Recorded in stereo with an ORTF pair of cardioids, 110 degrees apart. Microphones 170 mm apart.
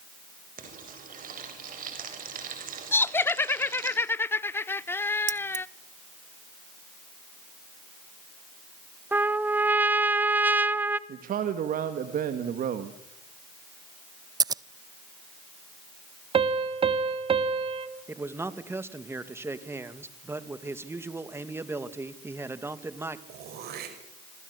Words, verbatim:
We trotted around a bend in the road. It was not the custom here to shake hands, but with his usual amiability, he had adopted my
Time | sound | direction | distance
0.6 | frying | 55° right | 7.5 m
2.9 | laughter | 10° left | 0.6 m
5.3 | keys jangling | 45° right | 1.0 m
9.1 | a trumpet | 10° right | 1.0 m
11.1 | a man speaking | 55° right | 2 m
14.4 | scissors | 25° right | 0.6 m
16.3 | a piano | 35° right | 2 m
18.1 | a man speaking | 15° right | 2.5 m
23.3 | throat clearing | 70° right | 5.5 m